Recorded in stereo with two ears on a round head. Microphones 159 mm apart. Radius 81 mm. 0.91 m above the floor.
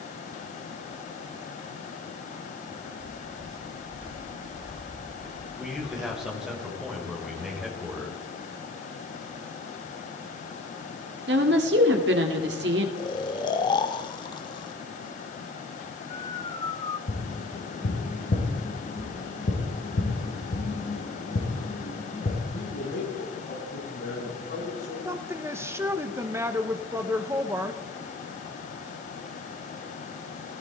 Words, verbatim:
We usually have some central point where we make headquarters. Now, unless you have been under the sea and... Something is surely the matter with Brother Hobart.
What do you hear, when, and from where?
2.7 s footsteps: 35° right (ahead or behind), 5.5 m; by 6.4 s 20° right (ahead or behind), 4 m
5.6 s a man speaking: 5° right (ahead or behind), 4 m
11.3 s a woman speaking: 65° right (ahead or behind), 2.5 m
13.0 s snoring: 25° left (ahead or behind), 1.0 m
17.1 s tapping: 45° left (ahead or behind), 5 m
22.5 s a man speaking: 60° left (ahead or behind), 10 m
25.1 s a woman speaking: 15° right (ahead or behind), 0.9 m